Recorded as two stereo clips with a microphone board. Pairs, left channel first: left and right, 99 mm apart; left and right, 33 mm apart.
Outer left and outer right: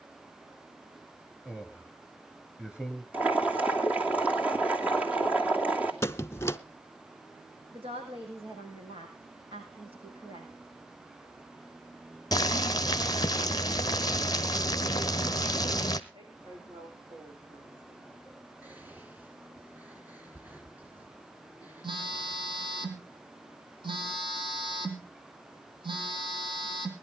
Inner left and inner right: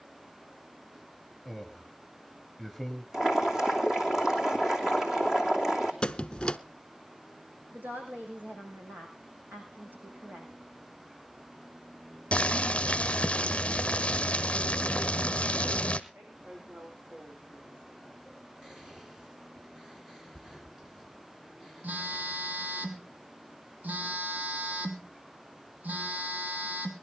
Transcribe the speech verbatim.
Oh, beautiful. The dog laid his head on her lap, asking to be caressed.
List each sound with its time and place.
1.4 s a man speaking: 10° right (ahead or behind), 2.5 m
3.1 s boiling: 15° right (ahead or behind), 2.5 m
6.0 s a squeak: 25° left (ahead or behind), 0.6 m
7.7 s a woman speaking: 70° right (ahead or behind), 6.5 m
12.3 s boiling: 40° left (ahead or behind), 0.8 m
16.1 s a woman speaking: 65° right (ahead or behind), 9.5 m
18.6 s whispering: 15° right (ahead or behind), 1.6 m
21.8 s a phone buzzing: 55° right (ahead or behind), 3 m